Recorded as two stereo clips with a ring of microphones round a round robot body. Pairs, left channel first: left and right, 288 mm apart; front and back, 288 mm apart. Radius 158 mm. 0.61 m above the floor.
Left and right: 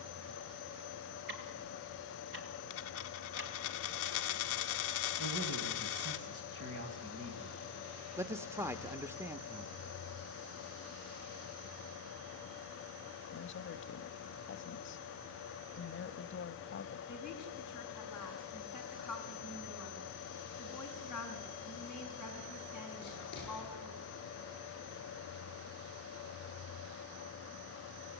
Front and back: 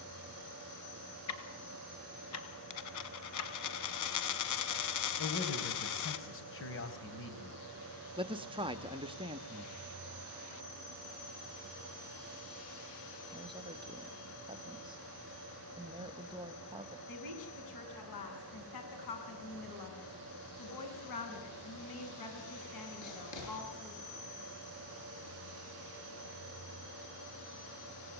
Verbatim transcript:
Olivia could sense his curiosity leaping. Let us try to understand things. Those other two peasants in their adorable hovel. They reached the church at last and set the coffin in the middle of it. The boys surrounded it and remained reverently standing there, all three.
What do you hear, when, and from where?
1.3 s ticking: 30° right, 2.5 m
2.7 s a dropped coin: 40° left, 1.4 m
5.2 s a man speaking: 45° right, 3.5 m
8.2 s a man speaking: 150° right, 1.0 m
13.3 s a woman speaking: 110° left, 0.9 m
17.1 s a woman speaking: straight ahead, 6.5 m
23.0 s writing: 15° left, 9.5 m